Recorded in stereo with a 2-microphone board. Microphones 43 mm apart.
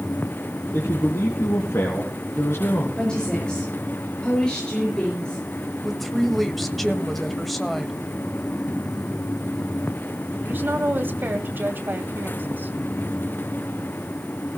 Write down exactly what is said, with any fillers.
If you believe you will fail, there is no hope. twenty-six. Polish stewed beans. With three leaps, Jim was at her side. It is not always fair to judge by appearances.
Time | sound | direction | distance
0.7 | a man speaking | 75° left (ahead or behind) | 3 m
3.0 | a woman speaking | 20° left (ahead or behind) | 6 m
5.8 | a woman speaking | centre (ahead or behind) | 1.7 m
10.4 | a woman speaking | 50° right (ahead or behind) | 1.8 m